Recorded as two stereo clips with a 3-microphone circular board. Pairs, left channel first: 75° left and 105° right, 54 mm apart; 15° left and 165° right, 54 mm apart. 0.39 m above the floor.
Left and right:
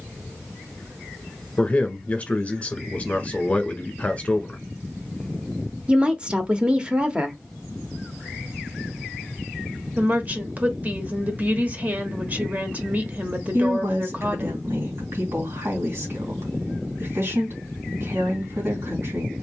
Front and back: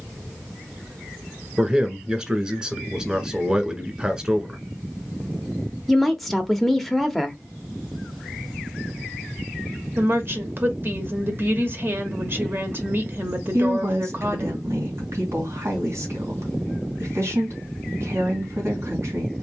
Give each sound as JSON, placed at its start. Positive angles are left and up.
{"t": 1.6, "sound": "a man speaking", "azimuth_deg": 130, "distance_m": 1.4}
{"t": 5.9, "sound": "a woman speaking", "azimuth_deg": -70, "distance_m": 0.8}
{"t": 10.0, "sound": "a woman speaking", "azimuth_deg": -150, "distance_m": 1.1}
{"t": 13.5, "sound": "a woman speaking", "azimuth_deg": -145, "distance_m": 3.0}